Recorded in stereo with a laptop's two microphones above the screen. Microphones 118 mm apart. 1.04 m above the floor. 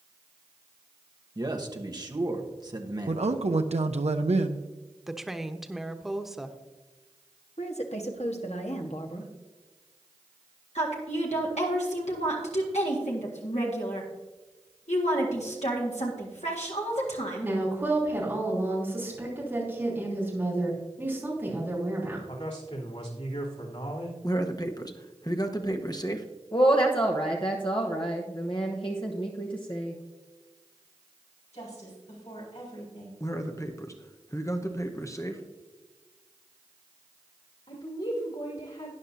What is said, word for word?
Yes, to be sure, said the man. When Uncle went down to let him in. The train to Mariposa. Where is it they suppose that I am, Barbara? Huck, you don't ever seem to want to do anything that's regular. You want to be starting something fresh all the time. Now, Quilp had all along suspected that Kit and his mother knew something of their whereabouts. Augustine was eager for knowledge. Where are the papers? Have you got the papers safe? Oh, that's all right, that's all right, the man hastened meekly to say. Justice before everything. Where are the papers? Have you got the papers safe?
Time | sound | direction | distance
1.4 | a man speaking | 35° right (ahead or behind) | 1.1 m
3.1 | a man speaking | 70° right (ahead or behind) | 0.5 m
5.1 | a woman speaking | centre (ahead or behind) | 0.9 m
7.6 | a woman speaking | 70° left (ahead or behind) | 1.3 m
10.8 | a woman speaking | 75° left (ahead or behind) | 1.9 m
17.4 | a woman speaking | 15° right (ahead or behind) | 3.5 m
22.3 | a man speaking | 75° left (ahead or behind) | 3 m
24.2 | a man speaking | 35° left (ahead or behind) | 0.9 m
26.5 | a woman speaking | 45° left (ahead or behind) | 1.0 m
31.5 | a woman speaking | 70° left (ahead or behind) | 5 m
33.2 | a man speaking | 25° left (ahead or behind) | 0.7 m
37.7 | a woman speaking | 60° left (ahead or behind) | 2 m